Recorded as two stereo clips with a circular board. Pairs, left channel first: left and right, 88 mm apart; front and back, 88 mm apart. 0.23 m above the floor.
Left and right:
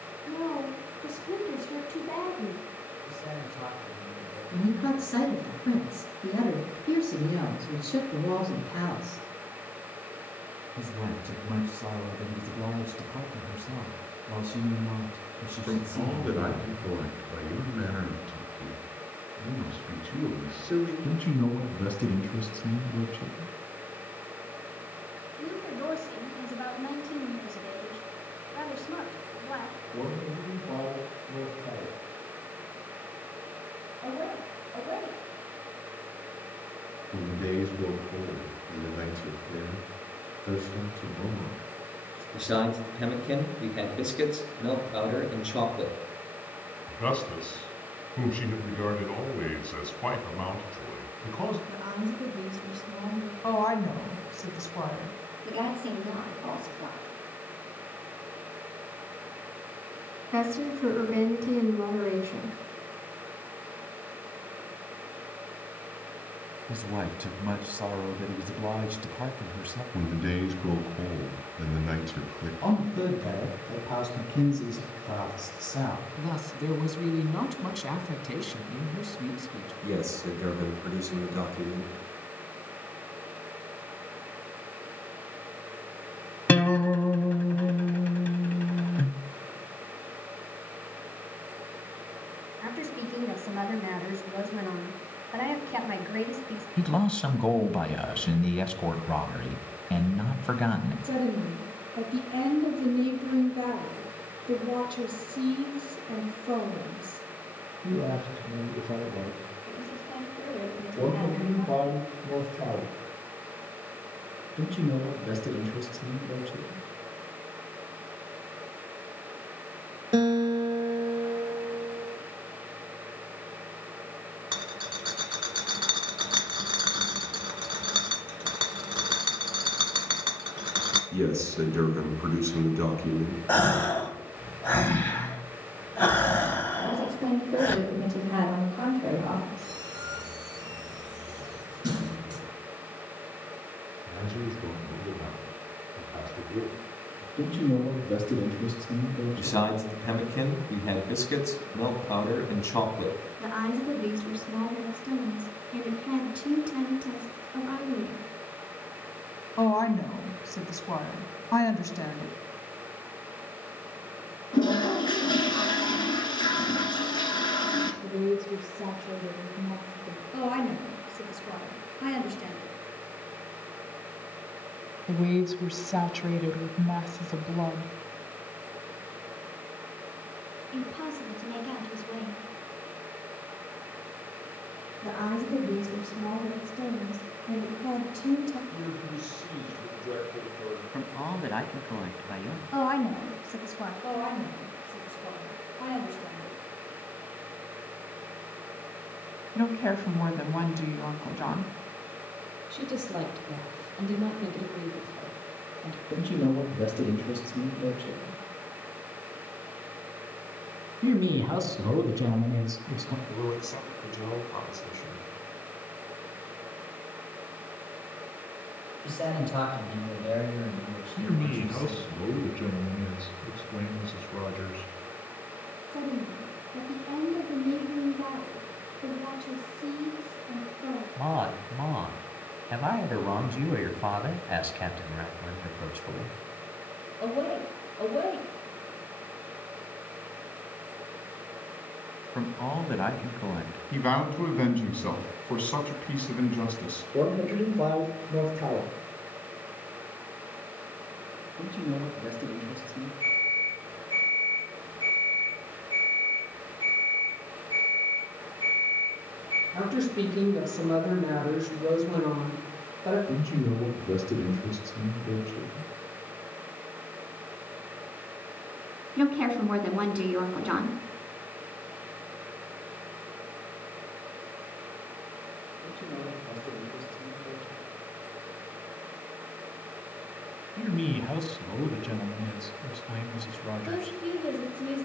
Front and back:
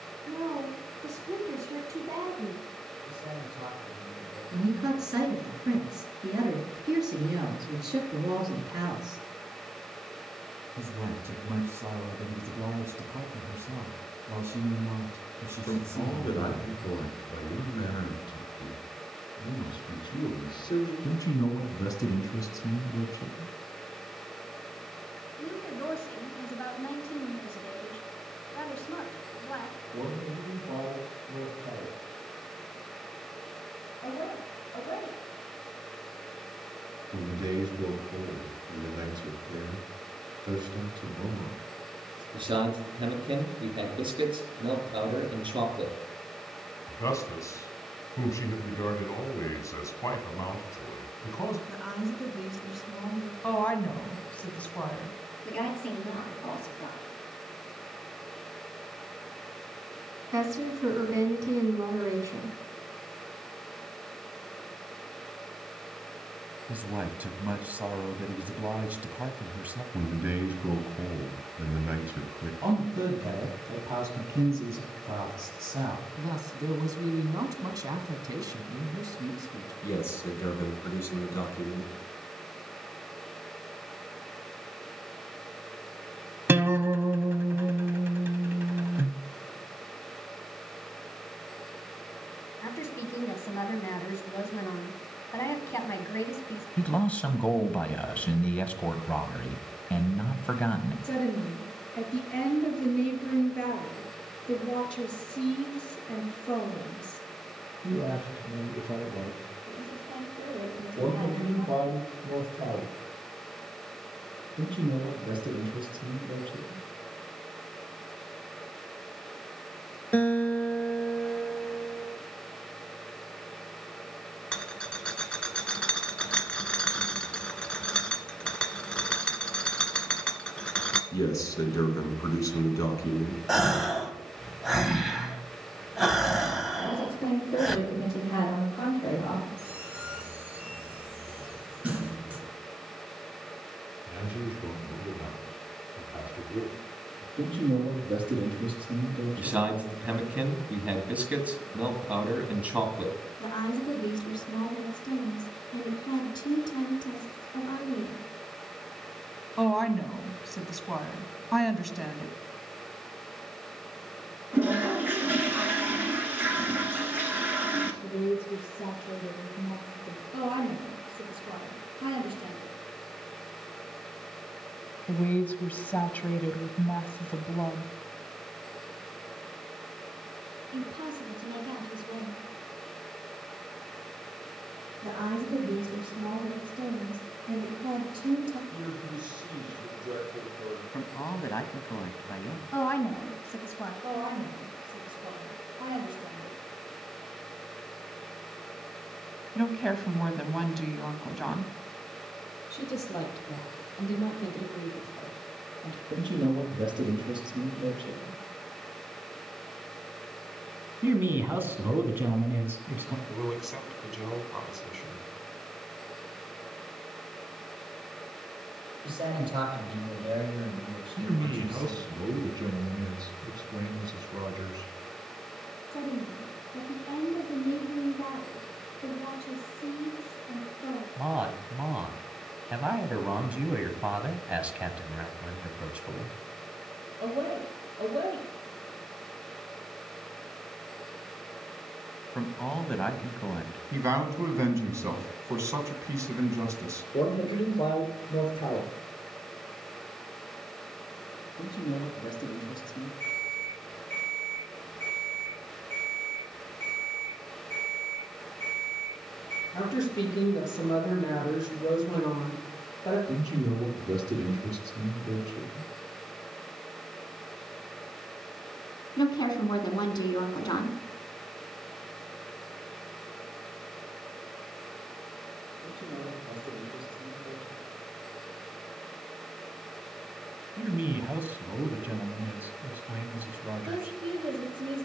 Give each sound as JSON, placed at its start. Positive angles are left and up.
{"t": 0.3, "sound": "a woman speaking", "azimuth_deg": 145, "distance_m": 1.5}
{"t": 3.0, "sound": "a man speaking", "azimuth_deg": 140, "distance_m": 4.5}
{"t": 4.5, "sound": "a woman speaking", "azimuth_deg": 145, "distance_m": 3.5}
{"t": 10.8, "sound": "a man speaking", "azimuth_deg": -140, "distance_m": 1.5}
{"t": 15.7, "sound": "a man speaking", "azimuth_deg": -20, "distance_m": 3.0}
{"t": 21.0, "sound": "a man speaking", "azimuth_deg": 25, "distance_m": 2.0}
{"t": 25.4, "sound": "a woman speaking", "azimuth_deg": 55, "distance_m": 1.6}
{"t": 29.9, "sound": "a man speaking", "azimuth_deg": 160, "distance_m": 6.0}
{"t": 34.0, "sound": "a woman speaking", "azimuth_deg": -25, "distance_m": 4.5}
{"t": 37.1, "sound": "a man speaking", "azimuth_deg": 150, "distance_m": 4.0}
{"t": 42.3, "sound": "a man speaking", "azimuth_deg": -170, "distance_m": 4.0}
{"t": 46.9, "sound": "a man speaking", "azimuth_deg": 25, "distance_m": 2.0}
{"t": 51.7, "sound": "a woman speaking", "azimuth_deg": -90, "distance_m": 2.0}
{"t": 53.4, "sound": "a woman speaking", "azimuth_deg": 65, "distance_m": 1.9}
{"t": 55.5, "sound": "a woman speaking", "azimuth_deg": -75, "distance_m": 4.0}
{"t": 60.3, "sound": "a woman speaking", "azimuth_deg": -140, "distance_m": 2.0}
{"t": 66.7, "sound": "a man speaking", "azimuth_deg": -135, "distance_m": 1.0}
{"t": 69.9, "sound": "a man speaking", "azimuth_deg": 180, "distance_m": 1.0}
{"t": 72.6, "sound": "a man speaking", "azimuth_deg": 130, "distance_m": 5.0}
{"t": 76.2, "sound": "a man speaking", "azimuth_deg": 180, "distance_m": 1.7}
{"t": 79.8, "sound": "a man speaking", "azimuth_deg": -50, "distance_m": 2.5}
{"t": 86.5, "sound": "a guitar", "azimuth_deg": 140, "distance_m": 0.7}
{"t": 92.6, "sound": "a woman speaking", "azimuth_deg": -45, "distance_m": 1.4}
{"t": 96.8, "sound": "a man speaking", "azimuth_deg": 40, "distance_m": 1.0}
{"t": 101.0, "sound": "a woman speaking", "azimuth_deg": -75, "distance_m": 3.5}
{"t": 107.8, "sound": "a man speaking", "azimuth_deg": -110, "distance_m": 2.5}
{"t": 109.7, "sound": "a woman speaking", "azimuth_deg": 165, "distance_m": 6.0}
{"t": 111.0, "sound": "a man speaking", "azimuth_deg": 170, "distance_m": 4.5}
{"t": 114.6, "sound": "a man speaking", "azimuth_deg": 180, "distance_m": 3.5}
{"t": 120.1, "sound": "a guitar", "azimuth_deg": -70, "distance_m": 0.6}
{"t": 124.5, "sound": "a rattle", "azimuth_deg": -75, "distance_m": 0.8}
{"t": 131.1, "sound": "a man speaking", "azimuth_deg": -40, "distance_m": 2.5}
{"t": 133.5, "sound": "a gasp", "azimuth_deg": 100, "distance_m": 1.1}
{"t": 136.8, "sound": "a woman speaking", "azimuth_deg": -50, "distance_m": 5.5}
{"t": 139.6, "sound": "a squeak", "azimuth_deg": -110, "distance_m": 2.0}
{"t": 144.1, "sound": "a man speaking", "azimuth_deg": -105, "distance_m": 3.0}
{"t": 147.4, "sound": "a man speaking", "azimuth_deg": 155, "distance_m": 7.0}
{"t": 149.4, "sound": "a man speaking", "azimuth_deg": 120, "distance_m": 1.9}
{"t": 153.4, "sound": "a woman speaking", "azimuth_deg": -15, "distance_m": 2.5}
{"t": 159.6, "sound": "a woman speaking", "azimuth_deg": 90, "distance_m": 1.2}
{"t": 164.5, "sound": "a toilet flushing", "azimuth_deg": 115, "distance_m": 1.5}
{"t": 168.0, "sound": "a woman speaking", "azimuth_deg": -60, "distance_m": 4.5}
{"t": 170.3, "sound": "a woman speaking", "azimuth_deg": 180, "distance_m": 3.5}
{"t": 175.1, "sound": "a woman speaking", "azimuth_deg": -5, "distance_m": 1.0}
{"t": 180.7, "sound": "a woman speaking", "azimuth_deg": 165, "distance_m": 2.0}
{"t": 185.0, "sound": "a woman speaking", "azimuth_deg": 155, "distance_m": 6.0}
{"t": 188.7, "sound": "a man speaking", "azimuth_deg": 145, "distance_m": 6.0}
{"t": 190.9, "sound": "a man speaking", "azimuth_deg": 25, "distance_m": 1.2}
{"t": 192.7, "sound": "a woman speaking", "azimuth_deg": 55, "distance_m": 1.3}
{"t": 194.0, "sound": "a woman speaking", "azimuth_deg": 155, "distance_m": 5.5}
{"t": 199.6, "sound": "a woman speaking", "azimuth_deg": 85, "distance_m": 1.2}
{"t": 202.7, "sound": "a woman speaking", "azimuth_deg": -50, "distance_m": 5.0}
{"t": 206.1, "sound": "a man speaking", "azimuth_deg": 150, "distance_m": 4.0}
{"t": 211.0, "sound": "a man speaking", "azimuth_deg": -120, "distance_m": 1.8}
{"t": 213.3, "sound": "a man speaking", "azimuth_deg": 95, "distance_m": 2.0}
{"t": 219.0, "sound": "a man speaking", "azimuth_deg": 160, "distance_m": 7.0}
{"t": 221.2, "sound": "a man speaking", "azimuth_deg": 160, "distance_m": 2.0}
{"t": 225.9, "sound": "a woman speaking", "azimuth_deg": -55, "distance_m": 6.0}
{"t": 231.2, "sound": "a man speaking", "azimuth_deg": -125, "distance_m": 1.2}
{"t": 237.2, "sound": "a woman speaking", "azimuth_deg": 165, "distance_m": 5.0}
{"t": 242.3, "sound": "a man speaking", "azimuth_deg": 65, "distance_m": 1.1}
{"t": 243.9, "sound": "a man speaking", "azimuth_deg": 150, "distance_m": 2.0}
{"t": 247.1, "sound": "a man speaking", "azimuth_deg": -25, "distance_m": 3.0}
{"t": 251.6, "sound": "a man speaking", "azimuth_deg": -20, "distance_m": 2.0}
{"t": 253.2, "sound": "an alarm clock", "azimuth_deg": -60, "distance_m": 5.0}
{"t": 259.7, "sound": "a woman speaking", "azimuth_deg": -50, "distance_m": 4.5}
{"t": 263.3, "sound": "a man speaking", "azimuth_deg": 140, "distance_m": 4.0}
{"t": 269.2, "sound": "a woman speaking", "azimuth_deg": -20, "distance_m": 2.0}
{"t": 275.8, "sound": "a man speaking", "azimuth_deg": 165, "distance_m": 7.0}
{"t": 280.8, "sound": "a man speaking", "azimuth_deg": 160, "distance_m": 1.1}
{"t": 283.9, "sound": "a woman speaking", "azimuth_deg": 165, "distance_m": 5.5}